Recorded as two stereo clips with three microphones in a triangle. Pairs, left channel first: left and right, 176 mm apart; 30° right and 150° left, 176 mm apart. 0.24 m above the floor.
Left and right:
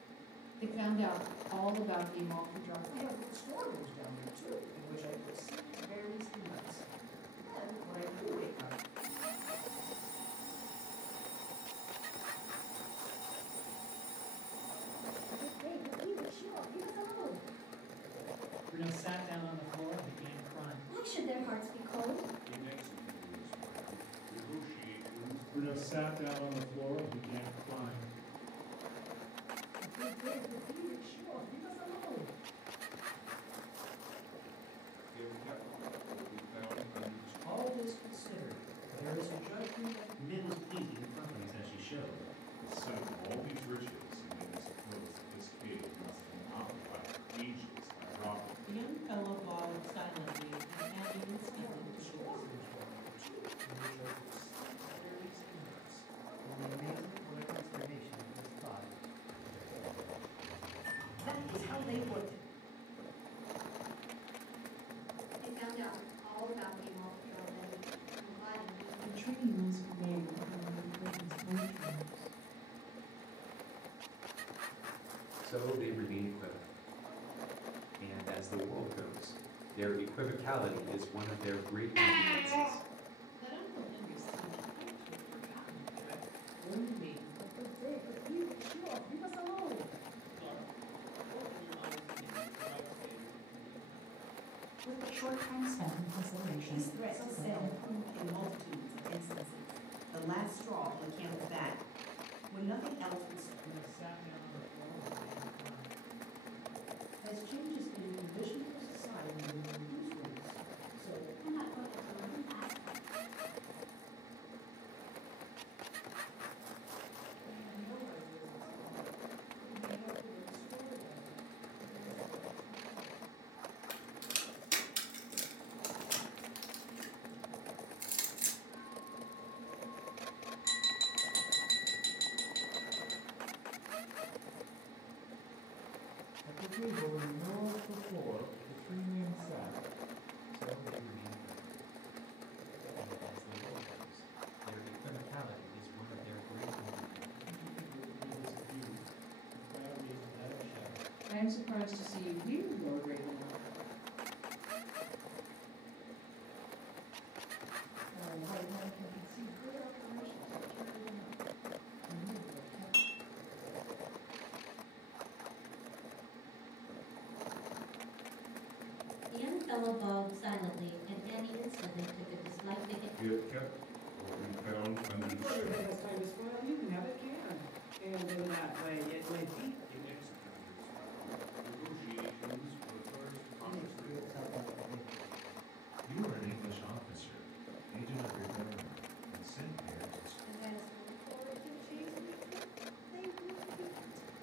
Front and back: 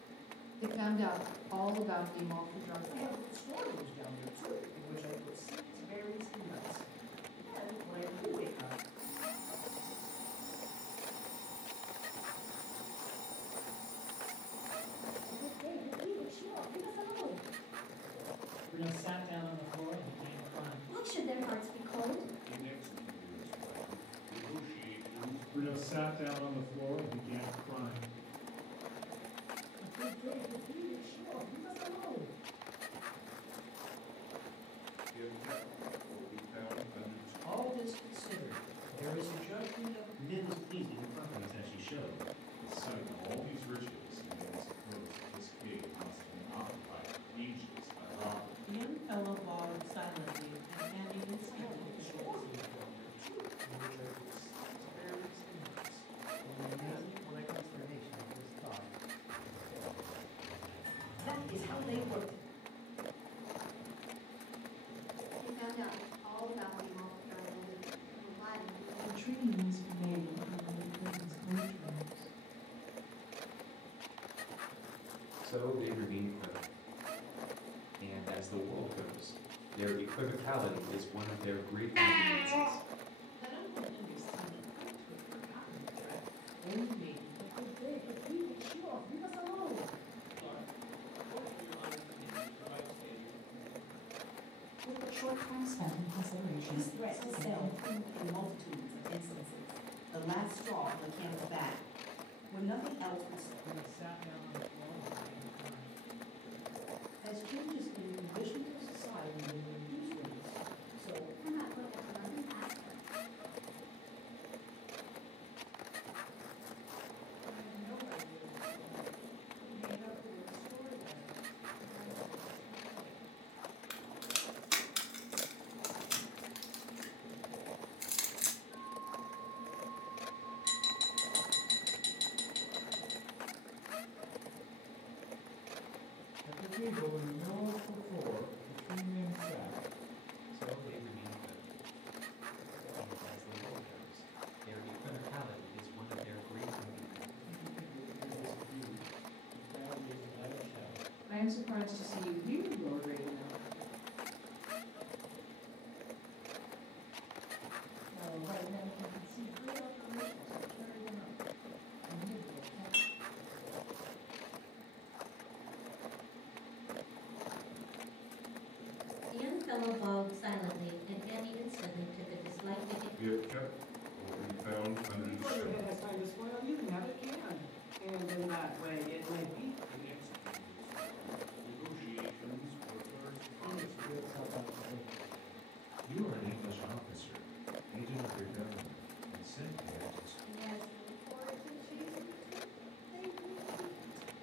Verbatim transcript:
They found out all about the Amalfi drug. They have little storerooms down there too, in which I put seeds, berries, and nuts. And when I do wake up, Bruno sat down on the floor and began crying. Why should their hearts be cold? Bruno sat down on the floor and began crying. All this considered, there is a judgment of men's pleasing companies as you showed. The son of all these riches, and then suppose that this cave must have been occupied for ages by robbers. The young fellow bowed silently and handed instantly to shores. That is how they worked. They found out all about the Amalfi drug and the treaty must be made on the person's contracts. So they remain equivocal. And as the world goes, their equivocality is one of their great conveniences. I don't understand the forgotten that only me. But please, sure, leave us alone. With a short time spent in consideration, threats assailed in multitudes of instances. The last straw on the camel's back. When nothing else was sat down on the floor. As changes in conditions of society will reduce rates, so we're not going to have an aspect. I have no idea what's wrong. We have to restore that. At the table in the middle of the floor, the three men sat. So they remain equivocal. And as the world goes, their equivocality is one of their great conveniences. I am surprised to see you here, Lord Ravenel. Uh, right now you can see great operations that carry them out. The young fellow bowed silently, and Annie instantly took a dislike ticket. You have kept or been found under the shelf. If it has time to spoil, you can have it can. And in that way, it might be. Negotiations for the first You are an English officer. Agent of your government. And sent here to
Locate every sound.
0.6 s a woman speaking: 100° left, 1.1 m
2.9 s a man speaking: 90° right, 1.4 m
9.0 s an alarm clock: 125° left, 3 m
15.2 s a woman speaking: 130° left, 2.5 m
18.7 s a man speaking: 175° right, 1.7 m
20.9 s a woman speaking: 80° right, 1.4 m
22.5 s a man speaking: 145° left, 1.3 m
25.5 s a man speaking: 130° left, 1.9 m
29.8 s a woman speaking: 15° left, 1.5 m
35.1 s a man speaking: 85° right, 1.2 m
37.4 s a man speaking: 65° left, 1.6 m
40.2 s a man speaking: 125° left, 2.5 m
42.6 s a man speaking: 100° left, 1.7 m
48.7 s a woman speaking: 120° left, 1.3 m
51.5 s a man speaking: 75° left, 1.2 m
56.5 s a man speaking: 40° right, 1.2 m
59.3 s a microwave: 85° right, 0.9 m
61.2 s a man speaking: 25° left, 1.0 m
65.4 s a woman speaking: 95° right, 2 m
69.0 s a woman speaking: 115° left, 2 m
75.4 s a man speaking: 150° left, 1.1 m
82.0 s a baby crying: 130° left, 2 m
83.4 s a woman speaking: 115° left, 2.5 m
87.4 s a woman speaking: 140° left, 1.0 m
90.4 s a man speaking: 80° right, 2 m
94.8 s a woman speaking: 20° right, 1.3 m
96.7 s a woman speaking: 80° right, 1.5 m
103.6 s a man speaking: 80° left, 1.5 m
107.2 s a man speaking: 110° left, 2.5 m
111.4 s a woman speaking: 145° left, 2.5 m
117.4 s a woman speaking: 70° left, 1.1 m
123.9 s a crack: 125° right, 0.9 m
128.7 s a flute: 140° right, 1.1 m
130.6 s tapping: 135° left, 1.1 m
136.4 s a man speaking: 45° right, 1.4 m
140.5 s a man speaking: 70° left, 1.2 m
147.3 s a man speaking: 80° right, 1.1 m
151.3 s a woman speaking: 105° left, 3 m
158.1 s a woman speaking: 115° right, 2.5 m
162.9 s dishes clattering: 140° right, 1.0 m
169.3 s a woman speaking: 135° left, 3 m
173.2 s a man speaking: 120° right, 2 m
175.2 s a man speaking: 110° right, 1.9 m
179.9 s a man speaking: 145° left, 1.3 m
183.5 s a man speaking: 165° right, 1.5 m
186.1 s a man speaking: 155° right, 1.6 m
190.4 s a woman speaking: 100° left, 1.4 m